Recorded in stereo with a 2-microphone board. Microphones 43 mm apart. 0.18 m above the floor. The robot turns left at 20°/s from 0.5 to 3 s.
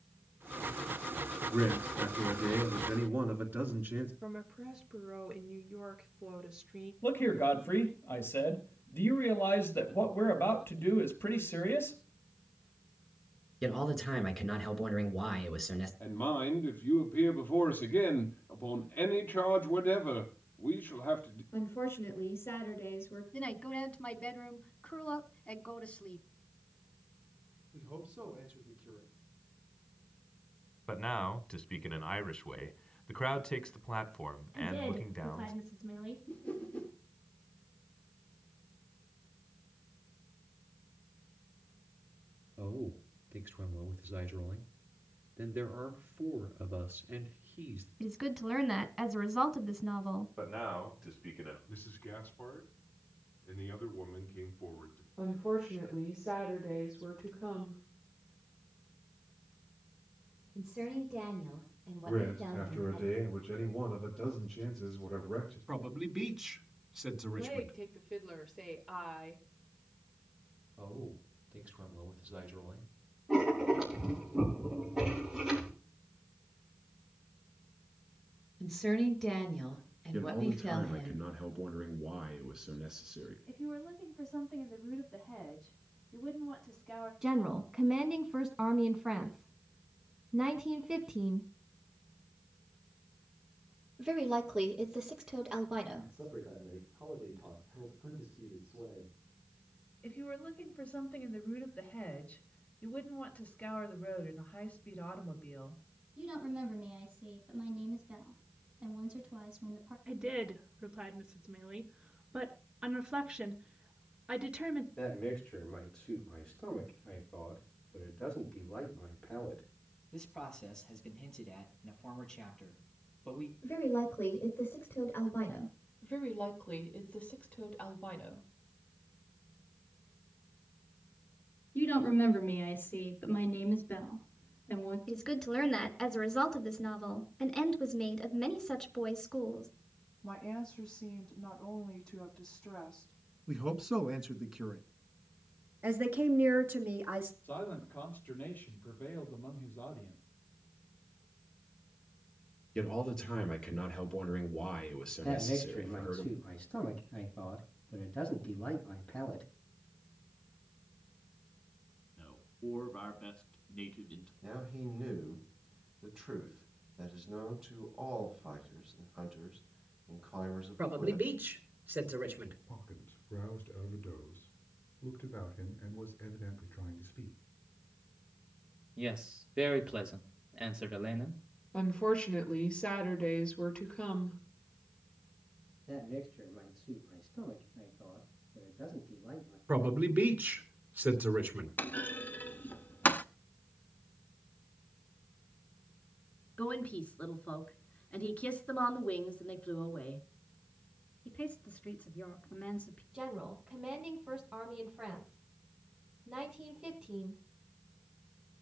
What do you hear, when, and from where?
1.5 s a man speaking: 55° right (ahead or behind), 2.5 m; by 4.1 s 50° right (ahead or behind), 2.5 m
4.2 s a woman speaking: 20° right (ahead or behind), 3 m
7.0 s a man speaking: 65° left (ahead or behind), 3 m
13.6 s a man speaking: centre (ahead or behind), 3 m
16.0 s a man speaking: 45° left (ahead or behind), 4 m
21.5 s a woman speaking: 70° left (ahead or behind), 5 m
23.3 s a woman speaking: 30° left (ahead or behind), 1.2 m
27.7 s a man speaking: 35° right (ahead or behind), 7 m
30.9 s a man speaking: 20° left (ahead or behind), 1.0 m
34.5 s a woman speaking: 20° right (ahead or behind), 8.5 m
36.3 s a whoosh: 30° left (ahead or behind), 3.5 m
42.6 s a man speaking: 60° right (ahead or behind), 3.5 m
48.0 s a woman speaking: 10° right (ahead or behind), 1.2 m
50.4 s a man speaking: 10° right (ahead or behind), 8.5 m
51.7 s a man speaking: 35° left (ahead or behind), 7 m
55.2 s a woman speaking: 15° right (ahead or behind), 8 m
60.5 s a woman speaking: 15° right (ahead or behind), 4 m
62.0 s a man speaking: centre (ahead or behind), 5 m
65.7 s a man speaking: 10° right (ahead or behind), 2 m
67.4 s a woman speaking: 5° right (ahead or behind), 4 m
70.8 s a man speaking: 35° right (ahead or behind), 7 m
73.3 s writing: 15° right (ahead or behind), 8 m
78.6 s a woman speaking: centre (ahead or behind), 3.5 m
80.1 s a man speaking: 15° right (ahead or behind), 1.9 m
83.5 s a woman speaking: 10° left (ahead or behind), 9.5 m
87.2 s a woman speaking: 15° right (ahead or behind), 1.4 m
94.0 s a woman speaking: 15° right (ahead or behind), 4.5 m
96.0 s a man speaking: 30° right (ahead or behind), 8 m
100.0 s a woman speaking: 30° left (ahead or behind), 4 m
106.2 s a woman speaking: 25° right (ahead or behind), 8 m
110.1 s a woman speaking: 25° right (ahead or behind), 3 m
115.0 s a man speaking: 20° left (ahead or behind), 10 m
120.1 s a man speaking: 10° left (ahead or behind), 5 m
123.6 s a woman speaking: 55° left (ahead or behind), 3.5 m
126.0 s a woman speaking: 30° left (ahead or behind), 5.5 m
131.8 s a woman speaking: 50° left (ahead or behind), 3.5 m
135.1 s a woman speaking: 10° left (ahead or behind), 2.5 m
140.2 s a woman speaking: 10° left (ahead or behind), 8 m
143.5 s a man speaking: 15° right (ahead or behind), 1.7 m
145.8 s a woman speaking: 60° right (ahead or behind), 2.5 m
147.4 s a man speaking: 45° left (ahead or behind), 5 m
152.8 s a man speaking: 15° left (ahead or behind), 3.5 m
155.2 s a man speaking: 20° left (ahead or behind), 7.5 m
162.2 s a man speaking: 25° left (ahead or behind), 1.7 m
164.4 s a man speaking: 15° right (ahead or behind), 6.5 m
170.8 s a man speaking: 60° right (ahead or behind), 2.5 m
172.7 s a man speaking: 50° left (ahead or behind), 4 m
179.0 s a man speaking: 25° right (ahead or behind), 3 m
181.7 s a woman speaking: 20° left (ahead or behind), 4 m
185.9 s a man speaking: 5° right (ahead or behind), 9.5 m
189.7 s a man speaking: 50° right (ahead or behind), 2.5 m
191.8 s a clunk: 45° left (ahead or behind), 0.7 m
196.6 s a woman speaking: 30° left (ahead or behind), 2.5 m
201.2 s a woman speaking: 30° left (ahead or behind), 2.5 m
203.1 s a woman speaking: 20° right (ahead or behind), 6.5 m